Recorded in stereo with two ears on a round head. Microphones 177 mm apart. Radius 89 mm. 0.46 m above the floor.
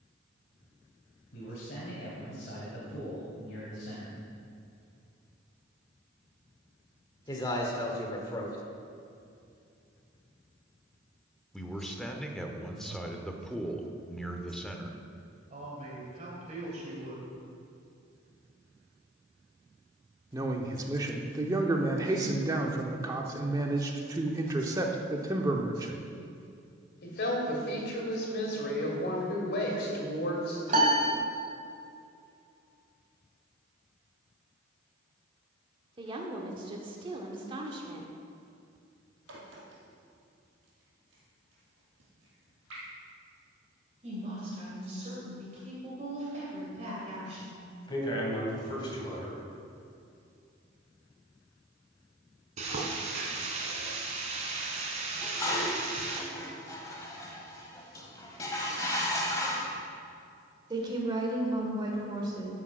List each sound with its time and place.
1.3 s a man speaking: 55° left (ahead or behind), 2.5 m
7.3 s a man speaking: 20° left (ahead or behind), 1.3 m
11.5 s a man speaking: 5° left (ahead or behind), 0.9 m
15.5 s a man speaking: 40° right (ahead or behind), 3 m
20.3 s a man speaking: 20° right (ahead or behind), 0.8 m
27.0 s a woman speaking: 55° left (ahead or behind), 2.5 m
30.7 s a piano: 40° right (ahead or behind), 2.5 m
36.0 s a woman speaking: 25° right (ahead or behind), 1.1 m
39.3 s a crack: 75° right (ahead or behind), 4 m
44.0 s a woman speaking: 35° right (ahead or behind), 2.5 m
47.9 s a man speaking: 25° left (ahead or behind), 3 m
52.6 s frying: 40° right (ahead or behind), 1.6 m
55.2 s dishes clattering: 20° left (ahead or behind), 1.5 m
60.7 s a woman speaking: 25° right (ahead or behind), 1.9 m